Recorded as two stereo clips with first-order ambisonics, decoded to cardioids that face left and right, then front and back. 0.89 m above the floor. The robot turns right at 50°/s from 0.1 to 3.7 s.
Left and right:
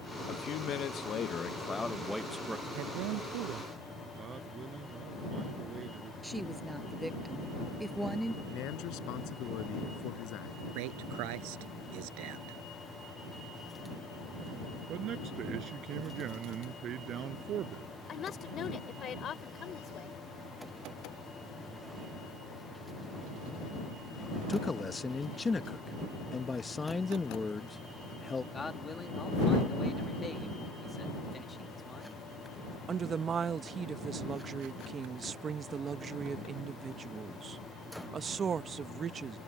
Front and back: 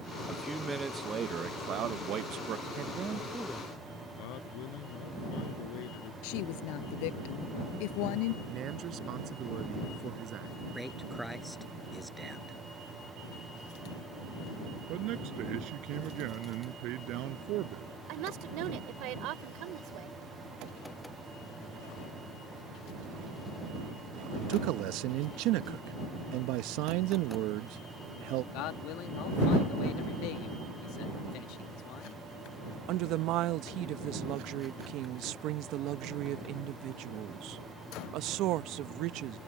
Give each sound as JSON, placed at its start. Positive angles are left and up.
{"t": 0.3, "sound": "a man speaking", "azimuth_deg": 85}
{"t": 2.7, "sound": "a man speaking", "azimuth_deg": -130}
{"t": 4.2, "sound": "a man speaking", "azimuth_deg": -25}
{"t": 6.2, "sound": "a woman speaking", "azimuth_deg": 0}
{"t": 8.4, "sound": "a man speaking", "azimuth_deg": 125}
{"t": 10.8, "sound": "a man speaking", "azimuth_deg": -90}
{"t": 14.9, "sound": "a man speaking", "azimuth_deg": -145}
{"t": 18.1, "sound": "a woman speaking", "azimuth_deg": 150}
{"t": 24.4, "sound": "a man speaking", "azimuth_deg": 165}
{"t": 28.5, "sound": "a man speaking", "azimuth_deg": 15}
{"t": 32.9, "sound": "a woman speaking", "azimuth_deg": -155}